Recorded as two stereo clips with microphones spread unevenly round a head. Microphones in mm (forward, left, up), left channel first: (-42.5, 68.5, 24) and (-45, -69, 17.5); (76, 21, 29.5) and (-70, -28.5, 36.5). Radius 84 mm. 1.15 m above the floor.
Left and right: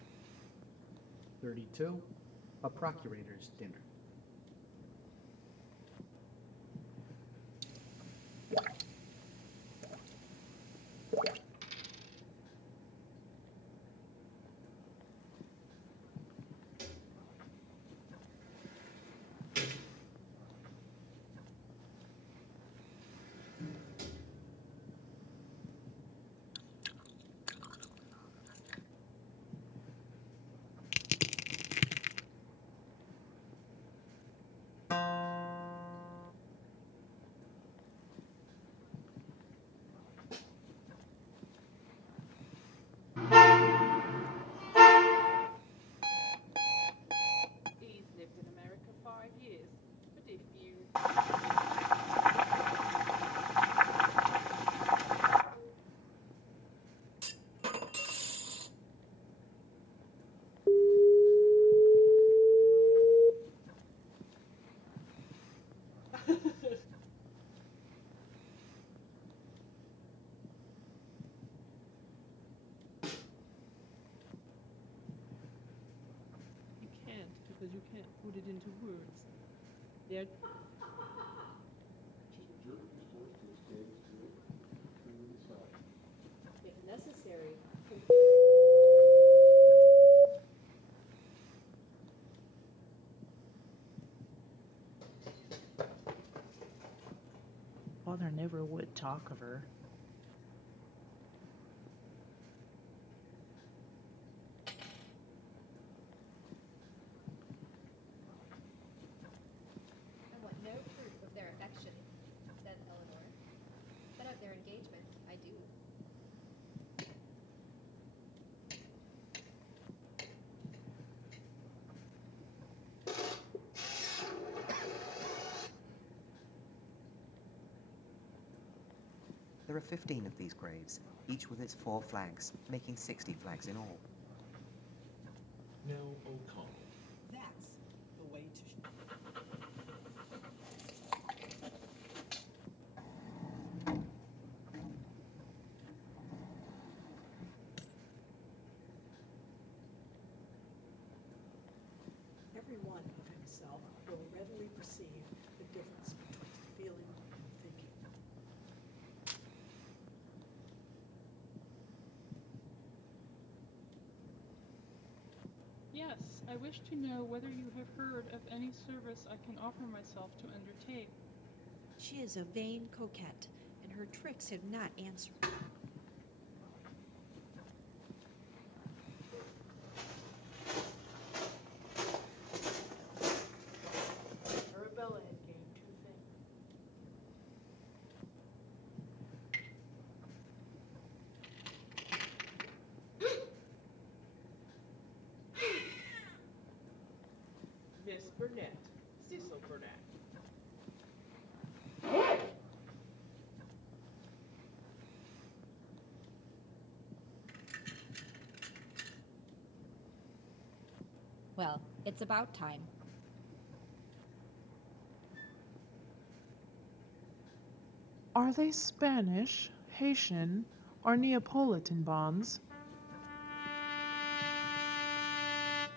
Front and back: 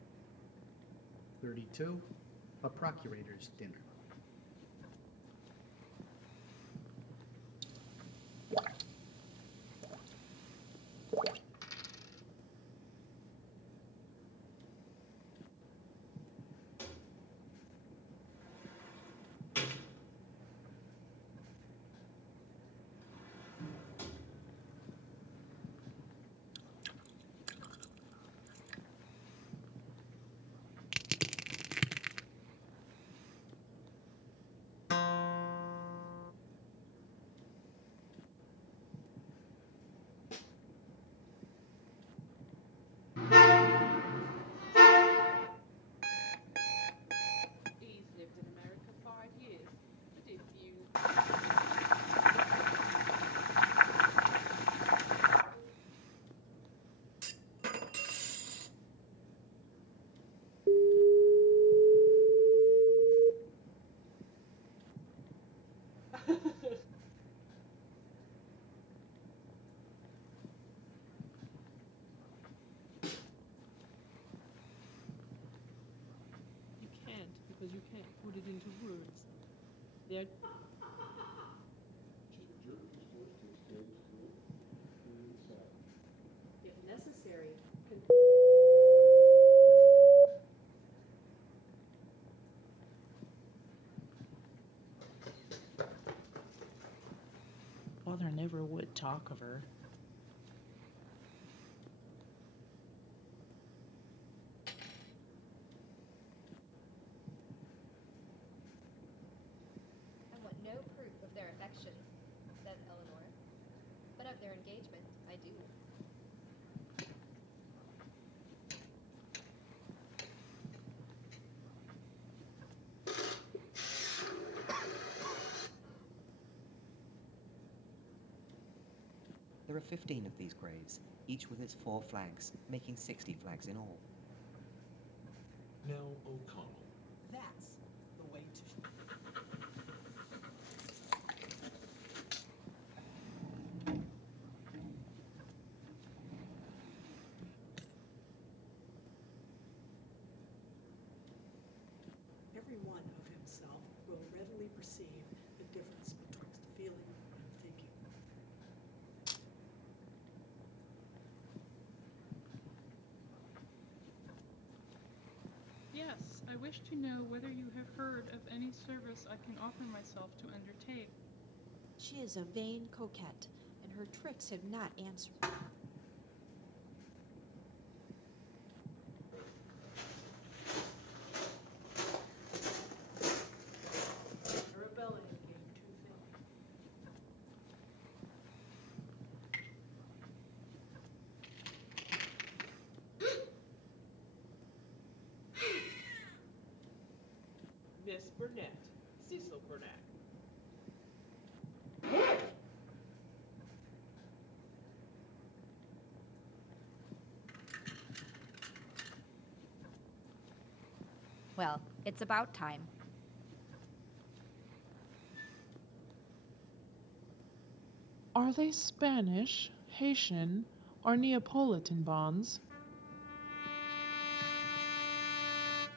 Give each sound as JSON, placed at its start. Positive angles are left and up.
{"t": 1.4, "sound": "a man speaking", "azimuth_deg": -15, "distance_m": 1.3}
{"t": 7.6, "sound": "a pop", "azimuth_deg": -105, "distance_m": 0.8}
{"t": 11.5, "sound": "a dropped coin", "azimuth_deg": -50, "distance_m": 1.3}
{"t": 16.8, "sound": "a rattle", "azimuth_deg": -60, "distance_m": 2.0}
{"t": 23.6, "sound": "a microwave", "azimuth_deg": 30, "distance_m": 7.0}
{"t": 26.6, "sound": "chewing", "azimuth_deg": 165, "distance_m": 1.1}
{"t": 30.9, "sound": "crushing", "azimuth_deg": 110, "distance_m": 0.6}
{"t": 34.9, "sound": "a guitar", "azimuth_deg": 10, "distance_m": 0.7}
{"t": 40.3, "sound": "a snare drum", "azimuth_deg": -20, "distance_m": 3.0}
{"t": 43.2, "sound": "a car horn", "azimuth_deg": -5, "distance_m": 5.0}
{"t": 46.0, "sound": "an alarm clock", "azimuth_deg": -145, "distance_m": 0.6}
{"t": 47.8, "sound": "a woman speaking", "azimuth_deg": 10, "distance_m": 3.5}
{"t": 51.0, "sound": "boiling", "azimuth_deg": 0, "distance_m": 1.2}
{"t": 55.5, "sound": "a cowbell", "azimuth_deg": 5, "distance_m": 8.5}
{"t": 57.2, "sound": "a clunk", "azimuth_deg": -135, "distance_m": 1.0}
{"t": 60.7, "sound": "an alarm", "azimuth_deg": 175, "distance_m": 0.9}
{"t": 66.1, "sound": "laughter", "azimuth_deg": 110, "distance_m": 0.6}
{"t": 73.0, "sound": "a snare drum", "azimuth_deg": 0, "distance_m": 5.5}
{"t": 76.8, "sound": "a woman speaking", "azimuth_deg": -35, "distance_m": 1.0}
{"t": 80.4, "sound": "laughter", "azimuth_deg": 20, "distance_m": 4.0}
{"t": 82.3, "sound": "a man speaking", "azimuth_deg": -10, "distance_m": 7.0}
{"t": 86.6, "sound": "a woman speaking", "azimuth_deg": 20, "distance_m": 3.5}
{"t": 88.1, "sound": "an alarm", "azimuth_deg": -80, "distance_m": 0.5}
{"t": 95.0, "sound": "running footsteps", "azimuth_deg": 30, "distance_m": 3.0}
{"t": 98.1, "sound": "a woman speaking", "azimuth_deg": -20, "distance_m": 0.9}
{"t": 104.7, "sound": "cutlery clinking", "azimuth_deg": 0, "distance_m": 3.0}
{"t": 110.3, "sound": "a woman speaking", "azimuth_deg": -40, "distance_m": 5.5}
{"t": 117.0, "sound": "chopping", "azimuth_deg": 25, "distance_m": 3.5}
{"t": 123.1, "sound": "a camera shutter", "azimuth_deg": 20, "distance_m": 2.5}
{"t": 124.7, "sound": "a cough", "azimuth_deg": -70, "distance_m": 2.5}
{"t": 129.7, "sound": "a man speaking", "azimuth_deg": 155, "distance_m": 1.0}
{"t": 135.8, "sound": "a man speaking", "azimuth_deg": -35, "distance_m": 3.0}
{"t": 137.2, "sound": "a man speaking", "azimuth_deg": -35, "distance_m": 2.5}
{"t": 138.8, "sound": "breathing", "azimuth_deg": 0, "distance_m": 1.0}
{"t": 143.0, "sound": "a sliding door", "azimuth_deg": 155, "distance_m": 0.9}
{"t": 147.8, "sound": "a dropped coin", "azimuth_deg": 115, "distance_m": 1.2}
{"t": 152.5, "sound": "a man speaking", "azimuth_deg": 20, "distance_m": 3.5}
{"t": 159.3, "sound": "a camera shutter", "azimuth_deg": -25, "distance_m": 0.7}
{"t": 165.9, "sound": "a woman speaking", "azimuth_deg": 30, "distance_m": 1.1}
{"t": 172.0, "sound": "a woman speaking", "azimuth_deg": -100, "distance_m": 1.2}
{"t": 175.4, "sound": "a thud", "azimuth_deg": -55, "distance_m": 4.5}
{"t": 179.3, "sound": "footsteps", "azimuth_deg": 10, "distance_m": 7.0}
{"t": 184.7, "sound": "a woman speaking", "azimuth_deg": 10, "distance_m": 5.5}
{"t": 189.5, "sound": "tapping", "azimuth_deg": -55, "distance_m": 5.0}
{"t": 191.4, "sound": "a crack", "azimuth_deg": -5, "distance_m": 8.5}
{"t": 193.2, "sound": "a gasp", "azimuth_deg": 10, "distance_m": 4.0}
{"t": 195.6, "sound": "a baby crying", "azimuth_deg": -10, "distance_m": 7.0}
{"t": 198.0, "sound": "a woman speaking", "azimuth_deg": -30, "distance_m": 4.0}
{"t": 202.0, "sound": "a zipper", "azimuth_deg": 5, "distance_m": 2.5}
{"t": 207.5, "sound": "a dropped coin", "azimuth_deg": -65, "distance_m": 2.5}
{"t": 211.6, "sound": "a woman speaking", "azimuth_deg": -60, "distance_m": 0.7}
{"t": 215.3, "sound": "a flute", "azimuth_deg": 5, "distance_m": 4.0}
{"t": 218.3, "sound": "a woman speaking", "azimuth_deg": -130, "distance_m": 0.6}
{"t": 222.7, "sound": "a trumpet", "azimuth_deg": 35, "distance_m": 2.5}